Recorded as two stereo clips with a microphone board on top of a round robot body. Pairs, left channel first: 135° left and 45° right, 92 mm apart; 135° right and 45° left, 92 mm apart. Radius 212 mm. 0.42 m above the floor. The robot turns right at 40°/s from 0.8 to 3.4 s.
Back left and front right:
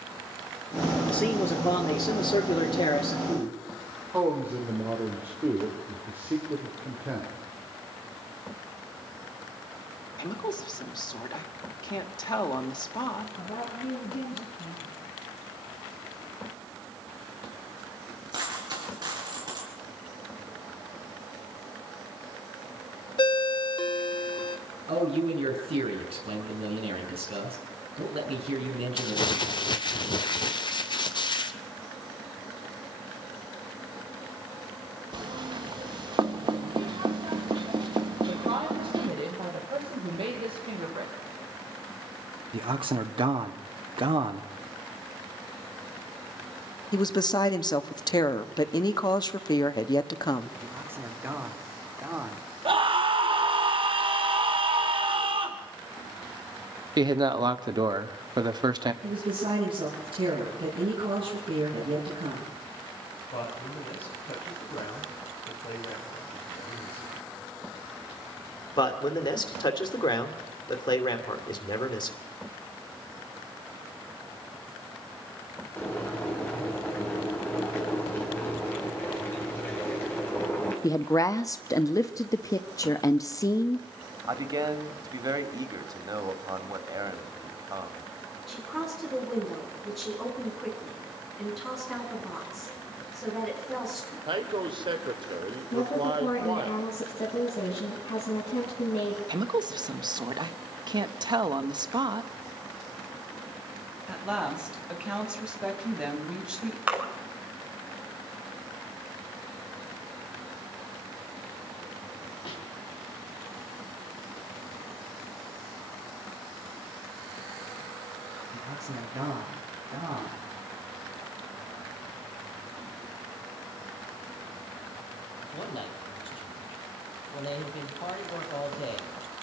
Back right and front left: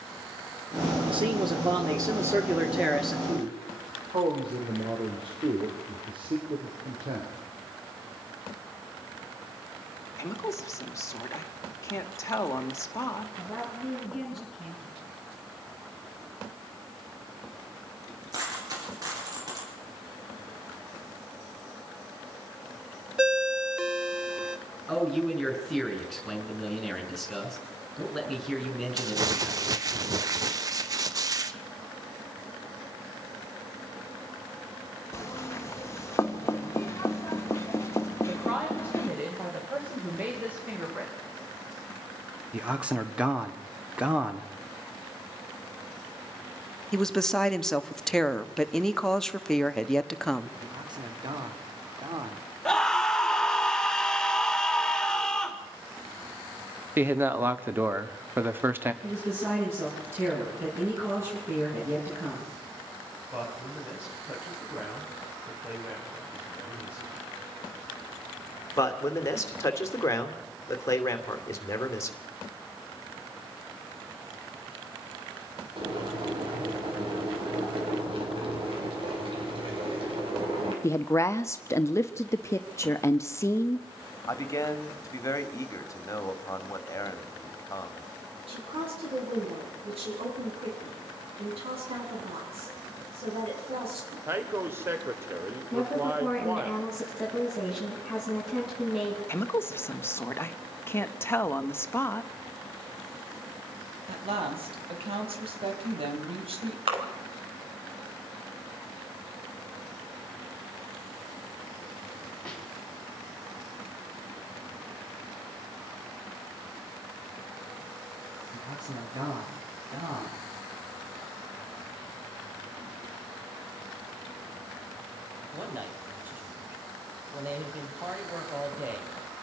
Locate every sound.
1.1 s a man speaking: 55° left, 2 m; by 3.2 s 140° left, 2 m
3.3 s a man speaking: 20° left, 3.5 m; by 7.3 s 25° left, 3.5 m
10.2 s a woman speaking: 170° left, 2 m
13.4 s a woman speaking: 130° left, 6.5 m
18.3 s a dropped coin: 5° right, 6 m
23.2 s a ringtone: 125° left, 1.2 m
24.9 s a man speaking: 45° right, 6.5 m
29.0 s crumpling: 95° left, 0.9 m
35.1 s knocking: 75° right, 1.3 m
38.3 s a woman speaking: 25° right, 3 m
42.5 s a man speaking: 30° right, 1.4 m
46.9 s a woman speaking: 145° left, 1.4 m
50.6 s a man speaking: 20° left, 2.5 m
52.6 s a scream: 50° right, 2.5 m
57.0 s a man speaking: 20° right, 1.6 m
59.0 s a woman speaking: 20° right, 6.5 m
63.3 s a man speaking: 120° left, 4 m
68.8 s a man speaking: 170° left, 2.5 m
75.8 s boiling: 65° left, 5.5 m
80.8 s a woman speaking: 175° left, 1.0 m
84.3 s a man speaking: 85° right, 2 m
88.5 s a woman speaking: 45° left, 8.5 m
94.3 s a man speaking: 20° right, 2 m
95.7 s a woman speaking: 130° left, 5.5 m
99.3 s a woman speaking: 75° right, 1.4 m
104.1 s a woman speaking: 35° left, 4.5 m
106.9 s a splash: 30° left, 3.5 m
112.5 s a snare drum: 145° left, 4.5 m
118.5 s a man speaking: 10° left, 9.5 m
125.5 s a man speaking: 115° left, 4 m